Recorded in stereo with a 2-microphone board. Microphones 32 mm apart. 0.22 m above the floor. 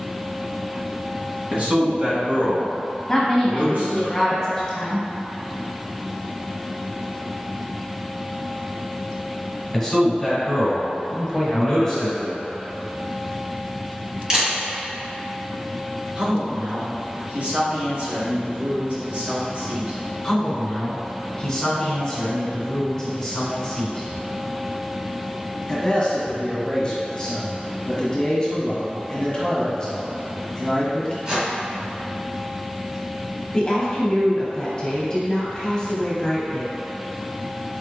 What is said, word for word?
And so will that girl. Not many men would see it out at such a time. And so will that girl. At one point I noticed something. Humble now, he sought the answer in the ruins of his self-deceit. Humble now, he sought the answer in the ruins of his self-deceit. At best it would be a race with the sun, but the days were long and the twilight was long, and I could... The afternoon of that day did not pass away brightly.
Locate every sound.
1.5 s a man speaking: 40° right (ahead or behind), 1.6 m; by 4.1 s 65° right (ahead or behind), 3 m
3.1 s a woman speaking: 20° left (ahead or behind), 1.3 m
9.7 s a man speaking: 10° left (ahead or behind), 2.0 m
11.1 s a man speaking: 20° right (ahead or behind), 0.9 m
14.3 s a camera shutter: 20° right (ahead or behind), 1.7 m
16.2 s a man speaking: 40° right (ahead or behind), 1.9 m
20.2 s a man speaking: 10° left (ahead or behind), 1.8 m
25.7 s a man speaking: 25° left (ahead or behind), 1.7 m
31.2 s a whoosh: 25° right (ahead or behind), 2.0 m
33.5 s a woman speaking: 25° left (ahead or behind), 1.0 m